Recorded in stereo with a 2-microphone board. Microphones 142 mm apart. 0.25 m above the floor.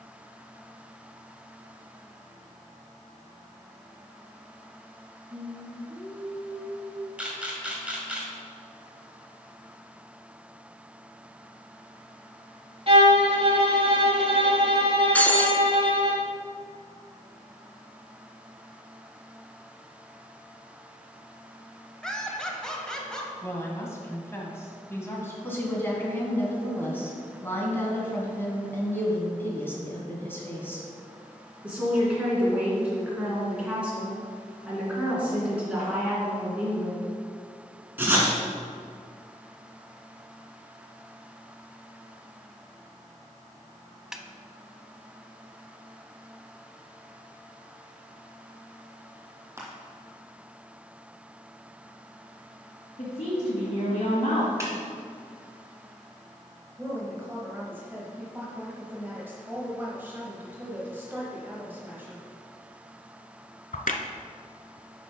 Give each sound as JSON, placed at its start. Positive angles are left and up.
{"t": 5.3, "sound": "singing", "side_deg": -25, "distance_m": 1.0}
{"t": 7.2, "sound": "a camera shutter", "side_deg": -10, "distance_m": 1.6}
{"t": 12.9, "sound": "a violin", "side_deg": -45, "distance_m": 1.0}
{"t": 15.2, "sound": "breaking glass", "side_deg": 10, "distance_m": 0.7}
{"t": 22.0, "sound": "laughter", "side_deg": 5, "distance_m": 1.2}
{"t": 23.4, "sound": "a woman speaking", "side_deg": 20, "distance_m": 1.7}
{"t": 25.4, "sound": "a woman speaking", "side_deg": 15, "distance_m": 1.8}
{"t": 31.6, "sound": "a woman speaking", "side_deg": -10, "distance_m": 3.0}
{"t": 38.0, "sound": "writing", "side_deg": -15, "distance_m": 1.8}
{"t": 44.1, "sound": "a snare drum", "side_deg": -5, "distance_m": 0.6}
{"t": 49.6, "sound": "crushing", "side_deg": -20, "distance_m": 1.8}
{"t": 53.0, "sound": "a woman speaking", "side_deg": 40, "distance_m": 1.7}
{"t": 54.6, "sound": "a snare drum", "side_deg": -20, "distance_m": 1.9}
{"t": 56.8, "sound": "a woman speaking", "side_deg": -15, "distance_m": 1.1}
{"t": 63.7, "sound": "a crack", "side_deg": 70, "distance_m": 0.7}